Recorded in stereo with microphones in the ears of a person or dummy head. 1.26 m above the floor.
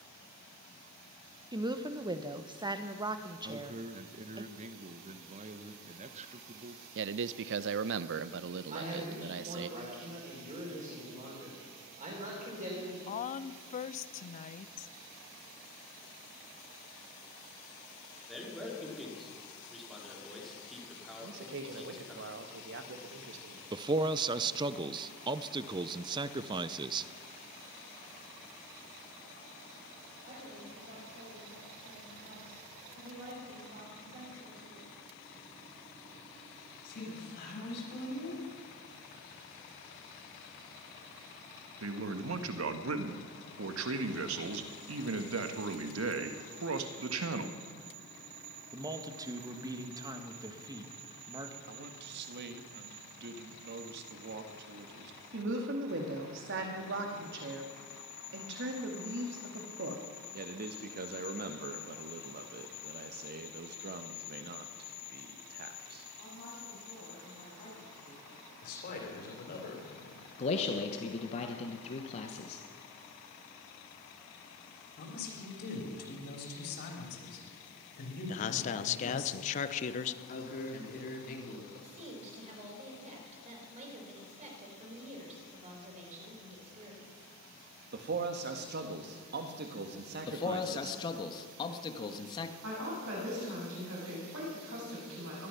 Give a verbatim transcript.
He moved from the window, sat in a rocking chair. Outer and inner mingled in violent, inextricable. Yet it is because I remember but a little of it that I say, on first tonight. Very well, Pimpkins, responded a voice, deep and powerful. Before us are struggles, obstacles, and sacrifices. See the flowers blooming? They learned much about Britain, for trading vessels, even at that early day, crossed the Channel. The multitude were beating time with their feet. Mark, I went to sleep and didn't notice the walk till it was... He moved from the window, sat in a rocking chair, and turned the leaves of a book. Yet it is because I remember but a little of it that I say those drums may not be tapped. The spiders of another. Glacial lakes may be divided into three classes. What was he to do between those two silences? The hostile scouts and sharpshooters. Outer and inner mingled. Seemed to have all the effect that might have been expected from years of observation and experience. Before us are struggles, obstacles, and sacrifices. Before us are struggles, obstacles, and sacrifices. I ought by this time to have been quite accustomed to my own.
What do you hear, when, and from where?
1.5 s a woman speaking: 20° right (ahead or behind), 0.9 m
3.4 s a man speaking: 40° right (ahead or behind), 1.2 m
7.0 s a man speaking: 70° right (ahead or behind), 0.6 m
8.7 s a man speaking: 40° right (ahead or behind), 4.5 m
13.1 s a woman speaking: 40° left (ahead or behind), 0.6 m
18.3 s a man speaking: centre (ahead or behind), 3.5 m
21.2 s a man speaking: 65° right (ahead or behind), 1.5 m
23.7 s a man speaking: 25° right (ahead or behind), 0.6 m
30.2 s a woman speaking: 70° right (ahead or behind), 6 m
36.8 s a woman speaking: 55° left (ahead or behind), 7.5 m
41.8 s a man speaking: 75° right (ahead or behind), 1.3 m
48.7 s a man speaking: 25° right (ahead or behind), 1.7 m
51.6 s a man speaking: 60° right (ahead or behind), 1.5 m
55.3 s a woman speaking: 65° right (ahead or behind), 2 m
60.3 s a man speaking: 50° right (ahead or behind), 1.2 m
66.2 s a woman speaking: 40° left (ahead or behind), 8.5 m
68.6 s a man speaking: 50° left (ahead or behind), 3 m
70.4 s a man speaking: 35° left (ahead or behind), 1.3 m
75.0 s a man speaking: 55° left (ahead or behind), 3.5 m
78.3 s a man speaking: 40° left (ahead or behind), 1.0 m
80.3 s a man speaking: 50° left (ahead or behind), 3 m
81.7 s a woman speaking: 40° right (ahead or behind), 4.5 m
87.9 s a man speaking: 55° right (ahead or behind), 1.6 m
90.3 s a man speaking: 25° left (ahead or behind), 1.4 m
92.6 s a woman speaking: 80° right, 7.5 m